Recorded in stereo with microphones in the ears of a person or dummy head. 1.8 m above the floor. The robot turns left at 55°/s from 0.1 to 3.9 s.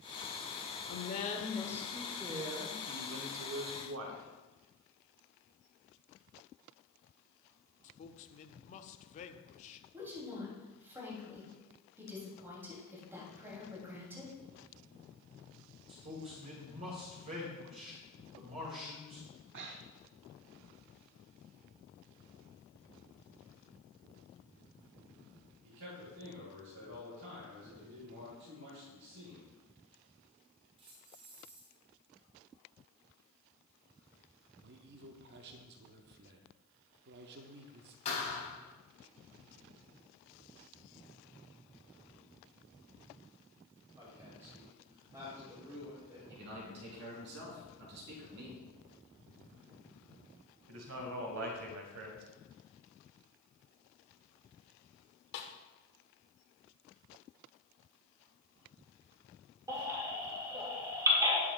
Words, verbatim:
A man must be fair even to his wife. Spokesmen must vanquish. Would you not, frankly, be disappointed if that prayer were granted? Spokesmen must vanquish the Martians. He kept the thing over his head all the time, as if he didn't want too much to be seen. The evil passions would have fled, for I shall meet with spirit. I can't see. After the ruin thing. He cannot even take care of himself, not to speak of me. It is not at all likely, my friend.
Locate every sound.
0.9 s a woman speaking: 65° left, 1.0 m; by 4.2 s 100° right, 1.0 m
7.8 s a man speaking: 45° left (ahead or behind), 0.7 m
9.9 s a woman speaking: 10° right (ahead or behind), 3 m
15.9 s a man speaking: 45° right (ahead or behind), 2 m
19.5 s breathing: 65° right (ahead or behind), 0.6 m
25.6 s a man speaking: 60° right (ahead or behind), 3 m
30.8 s keys jangling: 30° right (ahead or behind), 4 m
34.6 s a man speaking: 50° right (ahead or behind), 0.7 m
38.0 s a thud: 40° left (ahead or behind), 4 m
44.0 s a woman speaking: 15° right (ahead or behind), 2 m
46.3 s a man speaking: 55° right (ahead or behind), 4 m
50.7 s a man speaking: 80° right, 1.6 m
55.3 s a snare drum: 60° left (ahead or behind), 1.2 m
59.7 s a baby crying: 15° right (ahead or behind), 1.7 m